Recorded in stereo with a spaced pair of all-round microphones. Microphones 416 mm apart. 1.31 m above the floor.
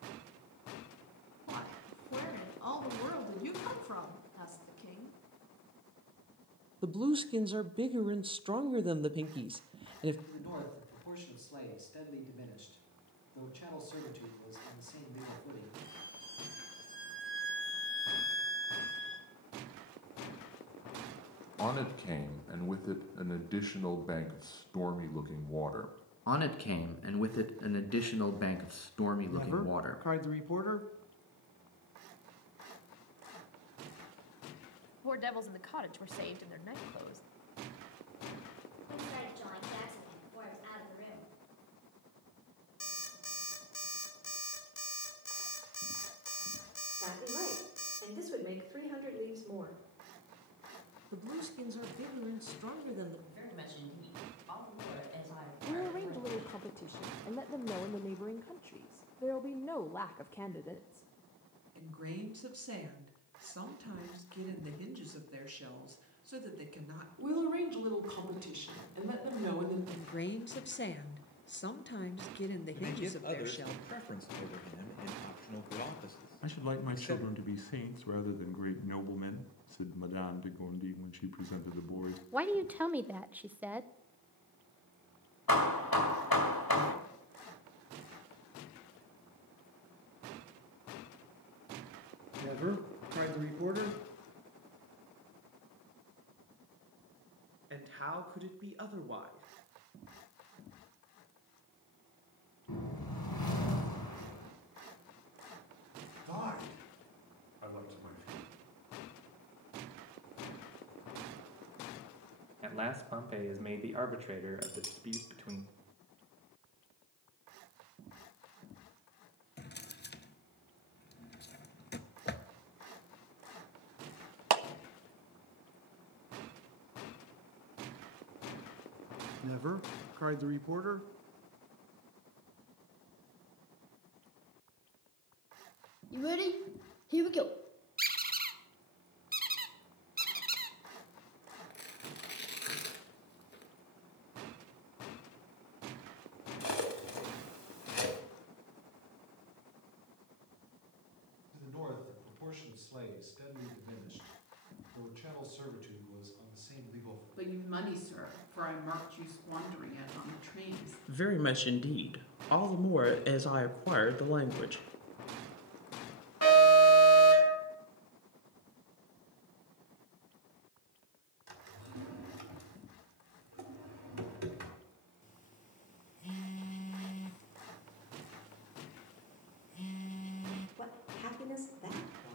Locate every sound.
1.5 s a woman speaking: 45° left (ahead or behind), 2.0 m
6.8 s a woman speaking: 15° right (ahead or behind), 0.6 m
10.3 s a man speaking: 75° left (ahead or behind), 3 m
15.8 s a violin: 75° left (ahead or behind), 6.5 m
21.6 s a man speaking: 10° left (ahead or behind), 1.3 m
26.3 s a man speaking: 40° left (ahead or behind), 1.0 m
29.3 s a man speaking: 50° left (ahead or behind), 1.0 m
35.0 s a woman speaking: 60° left (ahead or behind), 0.6 m
38.9 s a woman speaking: 35° left (ahead or behind), 7 m
42.8 s an alarm clock: 50° left (ahead or behind), 2.5 m
47.0 s a woman speaking: 10° right (ahead or behind), 4.5 m
51.1 s a woman speaking: 40° right (ahead or behind), 1.6 m
53.3 s a woman speaking: 60° left (ahead or behind), 5.5 m
55.6 s a woman speaking: 5° left (ahead or behind), 0.5 m
61.8 s a woman speaking: 35° right (ahead or behind), 2 m
67.2 s a woman speaking: 45° right (ahead or behind), 3.5 m
69.9 s a woman speaking: 25° left (ahead or behind), 0.9 m
72.7 s a man speaking: 20° left (ahead or behind), 1.3 m
76.4 s a man speaking: 60° left (ahead or behind), 1.0 m
82.3 s a woman speaking: 5° right (ahead or behind), 0.7 m
85.5 s hammering: 60° left (ahead or behind), 2 m
92.4 s a man speaking: 25° right (ahead or behind), 1.9 m
97.7 s a man speaking: 30° right (ahead or behind), 1.8 m
102.7 s a whoosh: 60° left (ahead or behind), 2 m
106.2 s a man speaking: 80° right, 4 m
112.6 s a man speaking: 15° right (ahead or behind), 1.8 m
114.6 s dishes clattering: 75° left (ahead or behind), 6 m
119.6 s a drawer: 25° left (ahead or behind), 0.6 m
124.5 s a clap: 65° right (ahead or behind), 0.6 m
129.4 s a man speaking: 40° right (ahead or behind), 0.7 m
136.1 s a child speaking: 10° left (ahead or behind), 1.2 m
138.0 s a squeak: 20° right (ahead or behind), 0.8 m
141.7 s tearing paper: 25° left (ahead or behind), 1.6 m
146.6 s cutlery clinking: 75° left (ahead or behind), 1.6 m
151.5 s a man speaking: 70° right (ahead or behind), 4.5 m
157.4 s a woman speaking: 35° left (ahead or behind), 3.5 m
161.1 s a woman speaking: 30° left (ahead or behind), 0.9 m
166.4 s an alarm: 35° left (ahead or behind), 6 m
171.5 s a drawer: 65° right (ahead or behind), 1.8 m
175.2 s a phone buzzing: 20° left (ahead or behind), 0.9 m
180.8 s a woman speaking: 15° left (ahead or behind), 3.5 m